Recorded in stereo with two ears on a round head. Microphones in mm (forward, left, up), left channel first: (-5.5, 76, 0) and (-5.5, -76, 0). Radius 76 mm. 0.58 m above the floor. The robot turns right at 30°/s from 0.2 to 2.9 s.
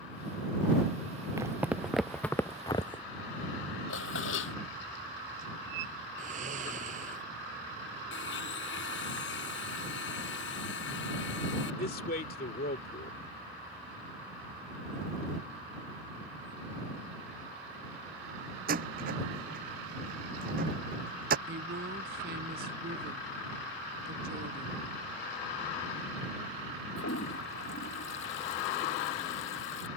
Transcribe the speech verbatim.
This way to the whirlpool. A world-famous river, the Jordan.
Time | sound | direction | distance
1.4 | footsteps | 20° right (ahead or behind) | ?
3.9 | dishes clattering | 85° left | ?
6.2 | snoring | 50° right (ahead or behind) | ?
8.1 | a blender | 80° left | ?
11.8 | a man speaking | 60° left (ahead or behind) | ?
18.7 | a door slam | 55° right (ahead or behind) | ?
21.5 | a woman speaking | 65° right (ahead or behind) | ?
26.9 | a toilet flushing | 85° left | ?